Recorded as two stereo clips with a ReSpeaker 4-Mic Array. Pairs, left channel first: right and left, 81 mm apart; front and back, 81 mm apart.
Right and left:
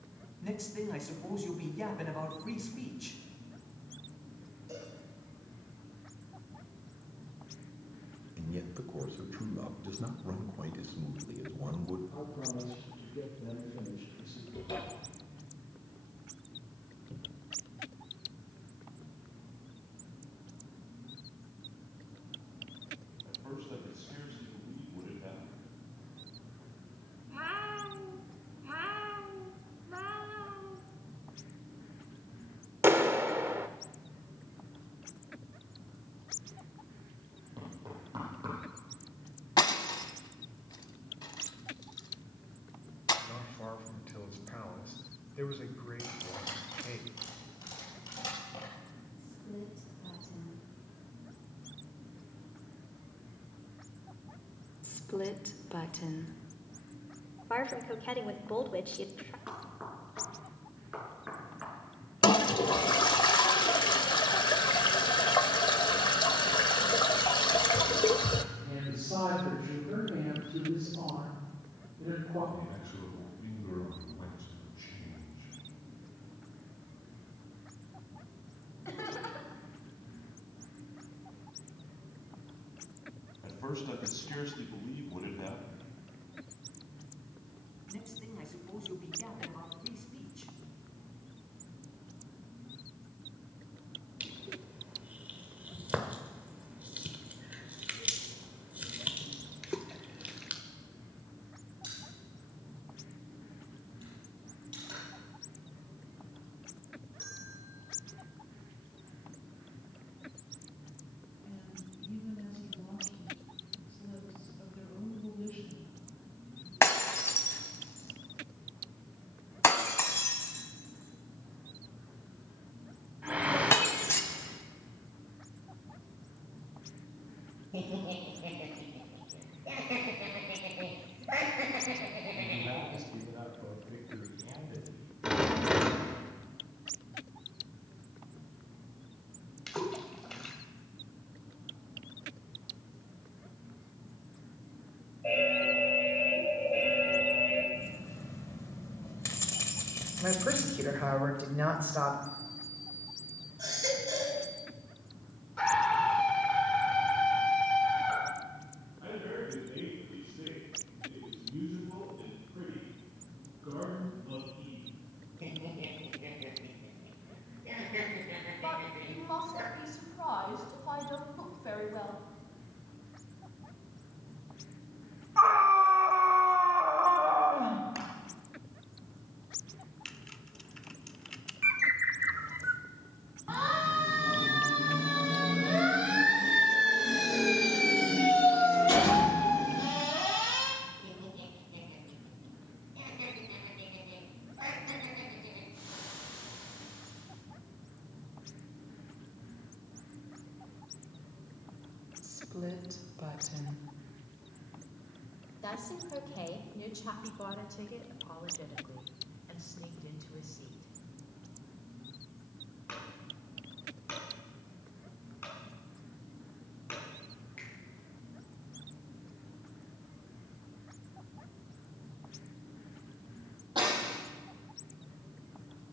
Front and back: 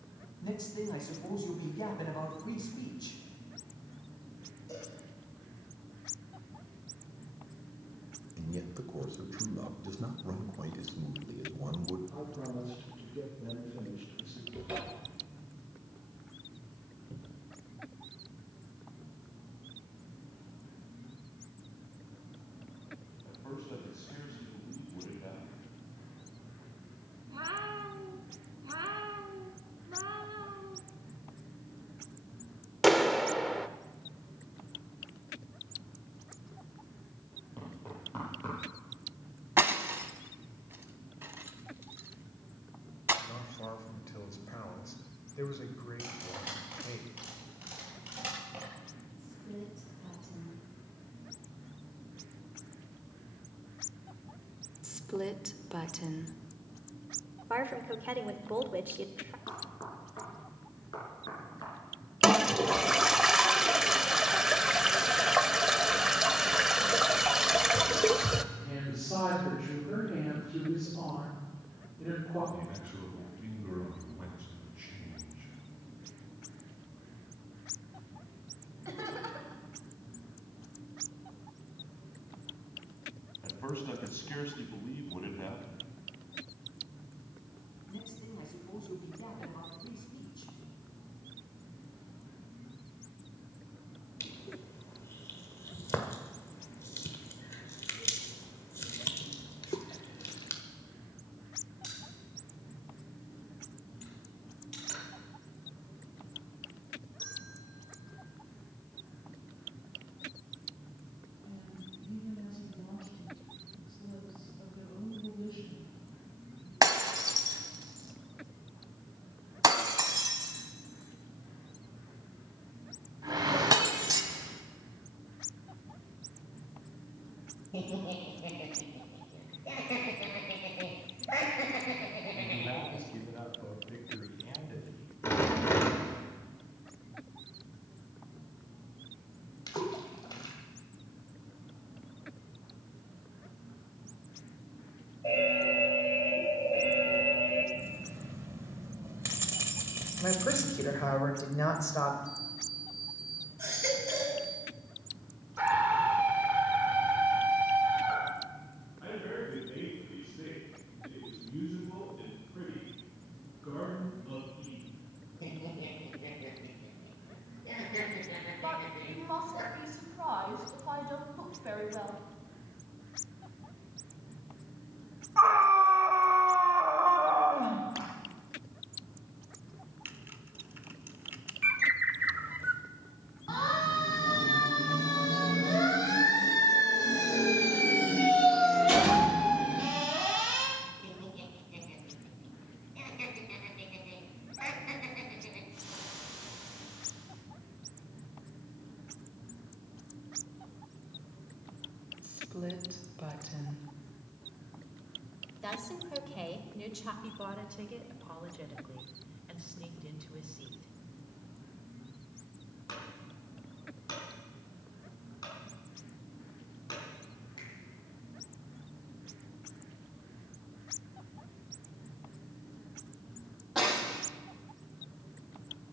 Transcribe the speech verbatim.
Next thing, I suppose you'll be yapping about free speech. And yet the course of true love does not run quite as smoothly as one would. I promised to get them finished this evening. At first, I could scarcely believe what had happened. Far from Til's palace, there was a great water cave. Split button. Split button. Far from coquetting with Goldwitch, he had tried. And Cypher drew her hand through his arm. It had quite finger on the wet change. At first, I could scarcely believe what had happened. Next thing, I suppose you'll be yapping about free speech. And now let's give it up for victory and defeat. My persecutor, however, did not stop. You mustn't be surprised if I don't cook very well. Split button. Gus and Croquet knew Choppy bought a ticket apologetically and sneaked into his seat.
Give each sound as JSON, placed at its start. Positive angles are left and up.
{"t": 0.4, "sound": "a man speaking", "azimuth_deg": 0, "distance_m": 3.0}
{"t": 4.7, "sound": "a cowbell", "azimuth_deg": 45, "distance_m": 9.5}
{"t": 8.4, "sound": "a man speaking", "azimuth_deg": 145, "distance_m": 1.4}
{"t": 12.1, "sound": "a man speaking", "azimuth_deg": -105, "distance_m": 5.0}
{"t": 14.5, "sound": "a cupboard door", "azimuth_deg": -110, "distance_m": 4.5}
{"t": 17.1, "sound": "a cupboard door", "azimuth_deg": 155, "distance_m": 0.7}
{"t": 23.2, "sound": "a man speaking", "azimuth_deg": 45, "distance_m": 2.5}
{"t": 27.3, "sound": "a cat meowing", "azimuth_deg": 155, "distance_m": 1.1}
{"t": 32.8, "sound": "a clap", "azimuth_deg": 90, "distance_m": 0.7}
{"t": 37.6, "sound": "knocking", "azimuth_deg": 65, "distance_m": 7.0}
{"t": 39.6, "sound": "breaking glass", "azimuth_deg": -120, "distance_m": 0.7}
{"t": 43.3, "sound": "a man speaking", "azimuth_deg": -25, "distance_m": 1.8}
{"t": 46.0, "sound": "cutlery clinking", "azimuth_deg": -110, "distance_m": 4.5}
{"t": 49.2, "sound": "a woman speaking", "azimuth_deg": -100, "distance_m": 5.5}
{"t": 54.8, "sound": "a woman speaking", "azimuth_deg": -115, "distance_m": 0.8}
{"t": 57.5, "sound": "a woman speaking", "azimuth_deg": -145, "distance_m": 1.1}
{"t": 59.5, "sound": "knocking", "azimuth_deg": 15, "distance_m": 5.0}
{"t": 62.2, "sound": "a toilet flushing", "azimuth_deg": -95, "distance_m": 0.6}
{"t": 68.5, "sound": "a woman speaking", "azimuth_deg": 85, "distance_m": 9.0}
{"t": 72.5, "sound": "a man speaking", "azimuth_deg": -105, "distance_m": 6.0}
{"t": 78.8, "sound": "laughter", "azimuth_deg": -140, "distance_m": 2.0}
{"t": 83.4, "sound": "a man speaking", "azimuth_deg": -60, "distance_m": 2.5}
{"t": 87.9, "sound": "a man speaking", "azimuth_deg": -10, "distance_m": 3.0}
{"t": 94.2, "sound": "crushing", "azimuth_deg": 30, "distance_m": 1.4}
{"t": 99.6, "sound": "a splash", "azimuth_deg": 0, "distance_m": 0.9}
{"t": 101.8, "sound": "a pop", "azimuth_deg": 85, "distance_m": 6.5}
{"t": 107.2, "sound": "a bell", "azimuth_deg": -30, "distance_m": 6.5}
{"t": 111.5, "sound": "a woman speaking", "azimuth_deg": -20, "distance_m": 6.5}
{"t": 116.8, "sound": "breaking glass", "azimuth_deg": -145, "distance_m": 1.5}
{"t": 123.2, "sound": "a whoosh", "azimuth_deg": 160, "distance_m": 2.5}
{"t": 127.7, "sound": "laughter", "azimuth_deg": 45, "distance_m": 2.0}
{"t": 132.3, "sound": "a man speaking", "azimuth_deg": 70, "distance_m": 3.5}
{"t": 135.2, "sound": "a rattle", "azimuth_deg": 15, "distance_m": 1.4}
{"t": 139.7, "sound": "a splash", "azimuth_deg": -10, "distance_m": 2.0}
{"t": 145.2, "sound": "an alarm", "azimuth_deg": -25, "distance_m": 3.0}
{"t": 147.8, "sound": "keys jangling", "azimuth_deg": -135, "distance_m": 1.1}
{"t": 150.2, "sound": "a man speaking", "azimuth_deg": 30, "distance_m": 1.9}
{"t": 152.2, "sound": "an alarm clock", "azimuth_deg": -35, "distance_m": 3.5}
{"t": 153.6, "sound": "a baby crying", "azimuth_deg": 120, "distance_m": 3.0}
{"t": 155.6, "sound": "a scream", "azimuth_deg": -155, "distance_m": 1.0}
{"t": 159.0, "sound": "a man speaking", "azimuth_deg": 75, "distance_m": 6.0}
{"t": 165.4, "sound": "laughter", "azimuth_deg": 35, "distance_m": 7.5}
{"t": 168.6, "sound": "a woman speaking", "azimuth_deg": -125, "distance_m": 3.0}
{"t": 175.4, "sound": "a scream", "azimuth_deg": 135, "distance_m": 1.4}
{"t": 177.9, "sound": "crushing", "azimuth_deg": 135, "distance_m": 2.5}
{"t": 180.1, "sound": "typing on a keyboard", "azimuth_deg": -165, "distance_m": 0.6}
{"t": 181.6, "sound": "a bird", "azimuth_deg": 125, "distance_m": 0.7}
{"t": 183.5, "sound": "a siren", "azimuth_deg": 30, "distance_m": 3.5}
{"t": 188.9, "sound": "a door slam", "azimuth_deg": -105, "distance_m": 7.0}
{"t": 191.0, "sound": "laughter", "azimuth_deg": 80, "distance_m": 4.0}
{"t": 195.7, "sound": "frying", "azimuth_deg": -95, "distance_m": 6.5}
{"t": 202.2, "sound": "a woman speaking", "azimuth_deg": 115, "distance_m": 1.9}
{"t": 205.6, "sound": "a woman speaking", "azimuth_deg": -95, "distance_m": 1.8}
{"t": 207.2, "sound": "a woman speaking", "azimuth_deg": -110, "distance_m": 1.7}
{"t": 212.9, "sound": "a clunk", "azimuth_deg": -30, "distance_m": 4.5}
{"t": 217.6, "sound": "a finger snap", "azimuth_deg": -20, "distance_m": 6.0}
{"t": 223.8, "sound": "breaking glass", "azimuth_deg": 90, "distance_m": 5.0}